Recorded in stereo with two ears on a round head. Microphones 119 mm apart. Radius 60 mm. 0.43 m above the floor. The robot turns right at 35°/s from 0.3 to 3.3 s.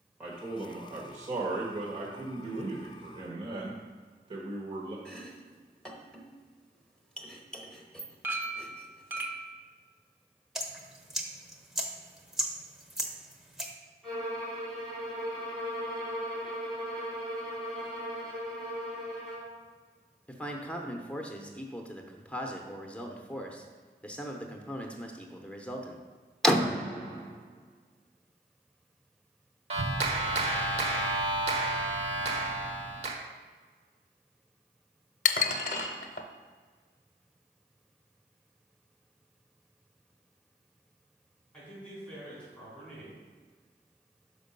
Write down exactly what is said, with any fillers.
I told him I was sorry, but I couldn't do anything for him then, that we were looking. To find combinant forces equal to the composite or resultant force, the sum of the components must equal the resultant.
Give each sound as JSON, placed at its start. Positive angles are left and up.
{"t": 0.2, "sound": "a man speaking", "azimuth_deg": -175, "distance_m": 1.2}
{"t": 5.0, "sound": "chopping", "side_deg": 5, "distance_m": 0.9}
{"t": 8.2, "sound": "a clink", "side_deg": -15, "distance_m": 0.7}
{"t": 10.6, "sound": "dripping", "side_deg": -5, "distance_m": 0.7}
{"t": 14.0, "sound": "a violin", "side_deg": 0, "distance_m": 3.0}
{"t": 20.3, "sound": "a man speaking", "side_deg": 10, "distance_m": 0.8}
{"t": 26.4, "sound": "a door slam", "side_deg": 0, "distance_m": 0.9}
{"t": 29.7, "sound": "a clap", "side_deg": -45, "distance_m": 1.2}
{"t": 35.2, "sound": "dishes clattering", "side_deg": 55, "distance_m": 0.7}
{"t": 41.5, "sound": "a man speaking", "side_deg": 10, "distance_m": 3.5}